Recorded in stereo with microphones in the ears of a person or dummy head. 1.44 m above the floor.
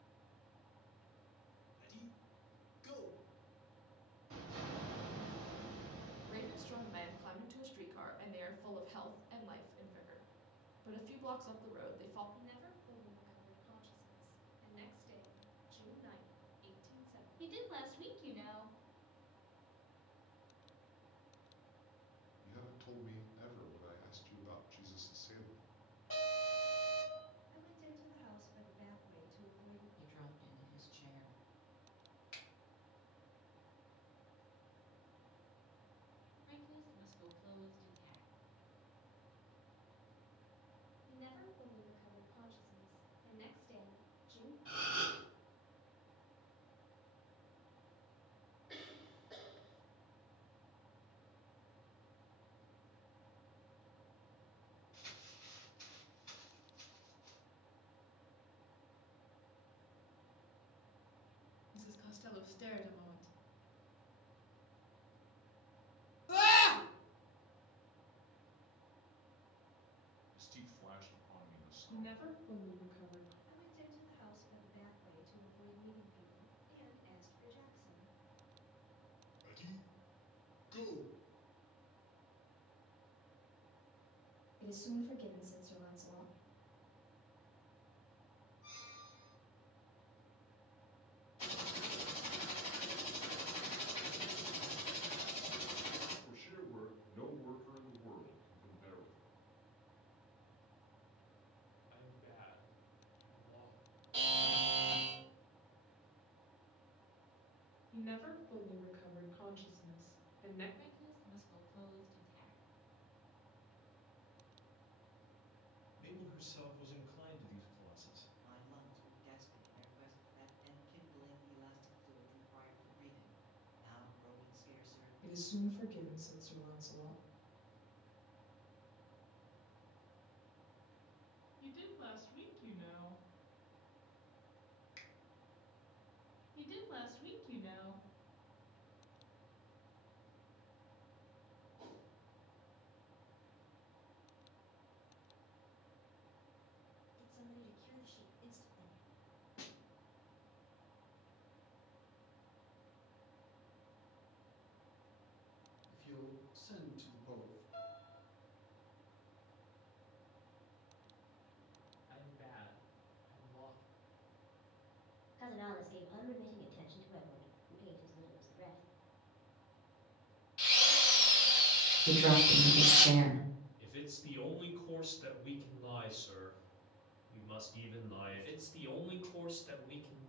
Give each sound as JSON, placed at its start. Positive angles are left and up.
{"t": 1.8, "sound": "a man speaking", "side_deg": 60, "distance_m": 0.7}
{"t": 4.3, "sound": "an explosion", "side_deg": -40, "distance_m": 1.0}
{"t": 6.3, "sound": "a woman speaking", "side_deg": -75, "distance_m": 0.7}
{"t": 12.3, "sound": "a woman speaking", "side_deg": -60, "distance_m": 0.6}
{"t": 17.4, "sound": "a woman speaking", "side_deg": -5, "distance_m": 0.9}
{"t": 22.4, "sound": "a man speaking", "side_deg": 60, "distance_m": 0.6}
{"t": 26.1, "sound": "an alarm", "side_deg": 35, "distance_m": 1.2}
{"t": 27.5, "sound": "a woman speaking", "side_deg": -55, "distance_m": 0.9}
{"t": 30.0, "sound": "a woman speaking", "side_deg": 80, "distance_m": 1.4}
{"t": 32.3, "sound": "a finger snap", "side_deg": 45, "distance_m": 0.6}
{"t": 36.5, "sound": "a woman speaking", "side_deg": 20, "distance_m": 0.8}
{"t": 41.1, "sound": "a woman speaking", "side_deg": 40, "distance_m": 0.7}
{"t": 44.6, "sound": "a gasp", "side_deg": 25, "distance_m": 1.6}
{"t": 48.7, "sound": "a cough", "side_deg": 0, "distance_m": 0.6}
{"t": 54.9, "sound": "crumpling", "side_deg": 25, "distance_m": 1.6}
{"t": 61.7, "sound": "a woman speaking", "side_deg": 65, "distance_m": 0.6}
{"t": 66.3, "sound": "a scream", "side_deg": 50, "distance_m": 0.6}
{"t": 70.3, "sound": "a man speaking", "side_deg": -65, "distance_m": 0.7}
{"t": 71.9, "sound": "a woman speaking", "side_deg": 20, "distance_m": 1.4}
{"t": 73.5, "sound": "a woman speaking", "side_deg": 75, "distance_m": 1.3}
{"t": 79.4, "sound": "a man speaking", "side_deg": 35, "distance_m": 0.8}
{"t": 84.6, "sound": "a woman speaking", "side_deg": 15, "distance_m": 1.2}
{"t": 88.6, "sound": "a squeak", "side_deg": 65, "distance_m": 1.1}
{"t": 91.4, "sound": "typing on a keyboard", "side_deg": 30, "distance_m": 1.4}
{"t": 96.3, "sound": "a man speaking", "side_deg": 10, "distance_m": 1.0}
{"t": 101.9, "sound": "a man speaking", "side_deg": 45, "distance_m": 0.6}
{"t": 104.1, "sound": "a buzzer", "side_deg": -30, "distance_m": 0.7}
{"t": 107.9, "sound": "a woman speaking", "side_deg": 10, "distance_m": 0.9}
{"t": 110.8, "sound": "a woman speaking", "side_deg": 20, "distance_m": 1.4}
{"t": 116.0, "sound": "a man speaking", "side_deg": 85, "distance_m": 1.3}
{"t": 118.4, "sound": "a man speaking", "side_deg": -35, "distance_m": 0.5}
{"t": 125.2, "sound": "a woman speaking", "side_deg": 80, "distance_m": 1.3}
{"t": 131.6, "sound": "a woman speaking", "side_deg": 70, "distance_m": 0.9}
{"t": 135.0, "sound": "a finger snap", "side_deg": 80, "distance_m": 0.7}
{"t": 136.6, "sound": "a woman speaking", "side_deg": 10, "distance_m": 0.5}
{"t": 141.8, "sound": "a whoosh", "side_deg": -30, "distance_m": 0.6}
{"t": 147.2, "sound": "a woman speaking", "side_deg": 50, "distance_m": 0.8}
{"t": 149.6, "sound": "a snare drum", "side_deg": 70, "distance_m": 0.5}
{"t": 155.9, "sound": "a man speaking", "side_deg": 85, "distance_m": 1.3}
{"t": 157.7, "sound": "a piano", "side_deg": 40, "distance_m": 0.6}
{"t": 162.1, "sound": "a man speaking", "side_deg": 20, "distance_m": 1.4}
{"t": 165.4, "sound": "a woman speaking", "side_deg": 20, "distance_m": 1.4}
{"t": 170.6, "sound": "a drill", "side_deg": 55, "distance_m": 0.8}
{"t": 172.1, "sound": "a woman speaking", "side_deg": -35, "distance_m": 0.8}
{"t": 173.8, "sound": "a man speaking", "side_deg": 80, "distance_m": 1.2}
{"t": 178.3, "sound": "a man speaking", "side_deg": 0, "distance_m": 0.8}